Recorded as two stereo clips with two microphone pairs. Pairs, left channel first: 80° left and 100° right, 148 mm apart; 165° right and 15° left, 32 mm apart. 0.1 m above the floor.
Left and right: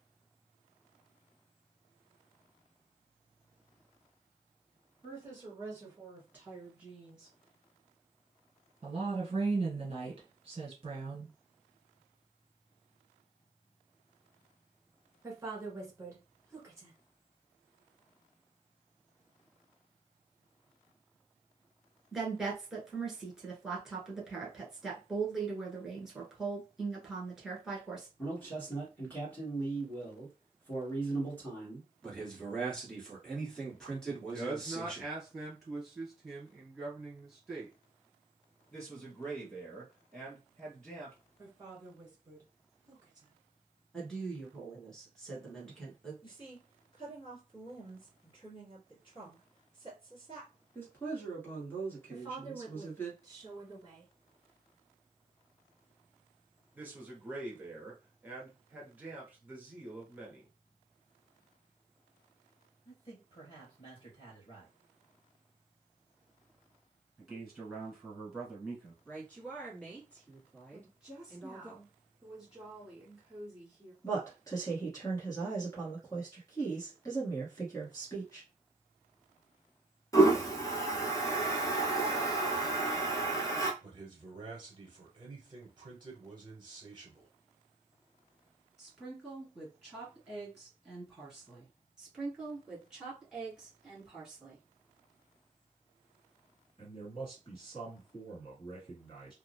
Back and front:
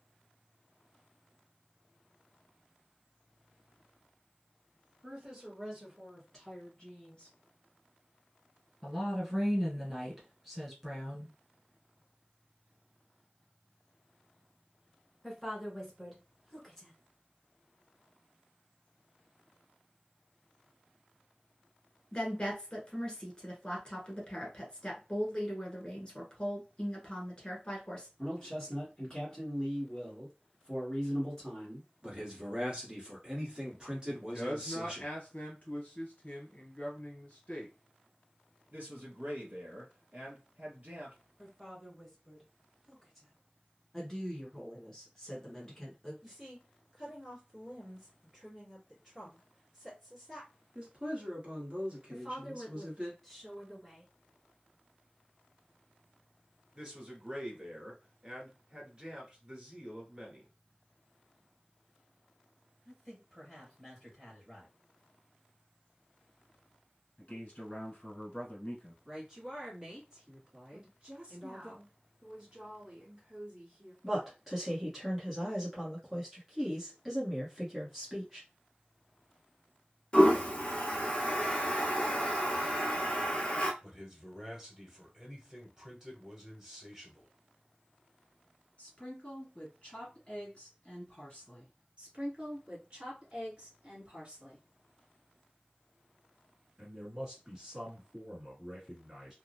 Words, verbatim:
Earth is a reservoir of tired genes. A lot of rain in the night, says Brown. Her father whispered, "Look at her." Then Beth slipped from her seat to the flat top of the parapet, stepped boldly to where the reins were pulling upon the terrified horse. Arnold Chestnut and Captain Lee will, for a reasonable time. But his veracity for anything printed was does not ask them to assist him in governing the state. This was a grave air, and had damped. Her father whispered, "Look at her." "Adieu, your holiness," said the mendicant. Uh, you see, cutting off the limbs and trimming up the trunk sets the sap. His pleasure upon those occasions was a bit... show her the way. This was a grave air, and had damped the zeal of many. I think perhaps Master Tad is right. I gazed around for her brother, Miko. "Right you are, mate," he replied. Just and now, although it was jolly and cozy here. But to say he turned his eyes upon the cloister keys is a mere figure of speech. But his veracity for anything printed was insatiable. Sprinkle with chopped eggs and parsley. Sprinkle with chopped eggs and parsley. And there must be some form of recognized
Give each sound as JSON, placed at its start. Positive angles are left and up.
{"t": 5.0, "sound": "a woman speaking", "azimuth_deg": -30, "distance_m": 1.7}
{"t": 8.8, "sound": "a woman speaking", "azimuth_deg": -70, "distance_m": 1.6}
{"t": 15.2, "sound": "a woman speaking", "azimuth_deg": -105, "distance_m": 1.1}
{"t": 22.1, "sound": "a woman speaking", "azimuth_deg": 175, "distance_m": 1.1}
{"t": 28.2, "sound": "a man speaking", "azimuth_deg": 140, "distance_m": 1.5}
{"t": 32.0, "sound": "a man speaking", "azimuth_deg": 5, "distance_m": 1.4}
{"t": 34.1, "sound": "a man speaking", "azimuth_deg": 170, "distance_m": 1.6}
{"t": 38.7, "sound": "a man speaking", "azimuth_deg": 5, "distance_m": 1.8}
{"t": 41.4, "sound": "a woman speaking", "azimuth_deg": -65, "distance_m": 1.5}
{"t": 43.9, "sound": "a woman speaking", "azimuth_deg": 160, "distance_m": 1.2}
{"t": 46.2, "sound": "a woman speaking", "azimuth_deg": 95, "distance_m": 2.0}
{"t": 50.8, "sound": "a woman speaking", "azimuth_deg": 20, "distance_m": 1.2}
{"t": 52.1, "sound": "a woman speaking", "azimuth_deg": -70, "distance_m": 1.7}
{"t": 56.8, "sound": "a man speaking", "azimuth_deg": -25, "distance_m": 1.3}
{"t": 62.9, "sound": "a man speaking", "azimuth_deg": 110, "distance_m": 1.8}
{"t": 67.2, "sound": "a man speaking", "azimuth_deg": 170, "distance_m": 1.8}
{"t": 69.0, "sound": "a woman speaking", "azimuth_deg": 25, "distance_m": 1.2}
{"t": 70.7, "sound": "a woman speaking", "azimuth_deg": -15, "distance_m": 1.4}
{"t": 74.0, "sound": "a woman speaking", "azimuth_deg": 100, "distance_m": 1.1}
{"t": 80.1, "sound": "a toilet flushing", "azimuth_deg": 145, "distance_m": 0.7}
{"t": 83.8, "sound": "a man speaking", "azimuth_deg": -55, "distance_m": 1.3}
{"t": 88.8, "sound": "a woman speaking", "azimuth_deg": 170, "distance_m": 2.0}
{"t": 92.0, "sound": "a woman speaking", "azimuth_deg": -15, "distance_m": 1.7}
{"t": 96.8, "sound": "a man speaking", "azimuth_deg": 75, "distance_m": 2.0}